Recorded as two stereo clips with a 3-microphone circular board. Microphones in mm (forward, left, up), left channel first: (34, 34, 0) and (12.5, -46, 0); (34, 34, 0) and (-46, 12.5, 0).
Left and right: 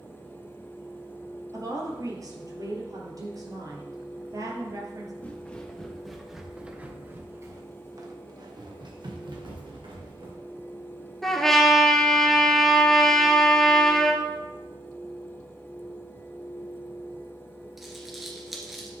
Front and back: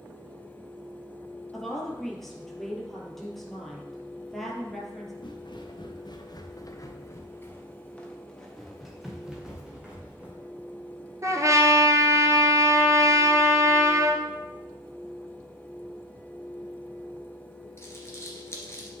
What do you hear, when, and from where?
1.5 s a woman speaking: 70° right, 2 m
5.2 s footsteps: 5° left, 2 m; by 10.4 s 90° right, 3 m
11.2 s a trumpet: 160° left, 0.9 m
17.8 s crumpling: 20° right, 2 m